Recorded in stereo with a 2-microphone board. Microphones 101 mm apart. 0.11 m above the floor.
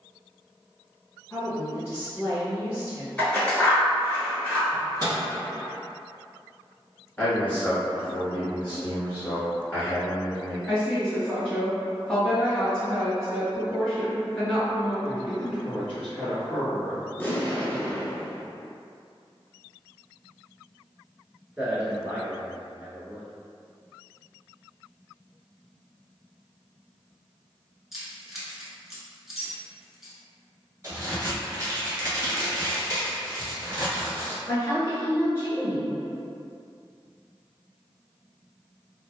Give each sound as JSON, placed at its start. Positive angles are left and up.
{"t": 1.3, "sound": "a woman speaking", "side_deg": 20, "distance_m": 1.7}
{"t": 3.2, "sound": "scissors", "side_deg": 15, "distance_m": 1.0}
{"t": 4.7, "sound": "a microwave", "side_deg": -40, "distance_m": 1.8}
{"t": 7.2, "sound": "a man speaking", "side_deg": 15, "distance_m": 1.8}
{"t": 10.7, "sound": "a woman speaking", "side_deg": 10, "distance_m": 1.3}
{"t": 15.0, "sound": "a man speaking", "side_deg": 5, "distance_m": 1.9}
{"t": 17.2, "sound": "an explosion", "side_deg": 20, "distance_m": 0.8}
{"t": 21.6, "sound": "a man speaking", "side_deg": -10, "distance_m": 1.1}
{"t": 27.9, "sound": "keys jangling", "side_deg": -5, "distance_m": 0.8}
{"t": 30.8, "sound": "a crack", "side_deg": -30, "distance_m": 1.4}
{"t": 34.5, "sound": "a woman speaking", "side_deg": 25, "distance_m": 1.2}